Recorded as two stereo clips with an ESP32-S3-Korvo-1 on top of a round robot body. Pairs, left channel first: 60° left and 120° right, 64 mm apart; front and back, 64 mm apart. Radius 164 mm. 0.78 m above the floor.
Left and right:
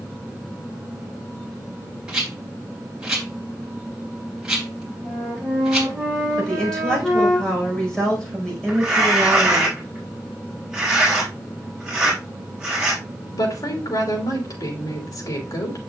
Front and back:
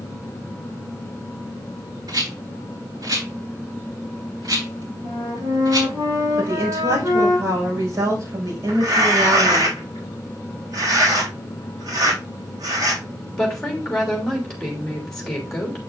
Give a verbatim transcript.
But the intellectual power results from the immateriality. But Frank rather liked being made the scapegoat.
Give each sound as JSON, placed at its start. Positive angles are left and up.
{"t": 2.1, "sound": "a rattle", "azimuth_deg": 165, "distance_m": 3.0}
{"t": 5.0, "sound": "a flute", "azimuth_deg": 150, "distance_m": 6.0}
{"t": 6.4, "sound": "a woman speaking", "azimuth_deg": 140, "distance_m": 5.0}
{"t": 8.7, "sound": "tearing paper", "azimuth_deg": 165, "distance_m": 3.5}
{"t": 13.3, "sound": "a woman speaking", "azimuth_deg": 85, "distance_m": 3.0}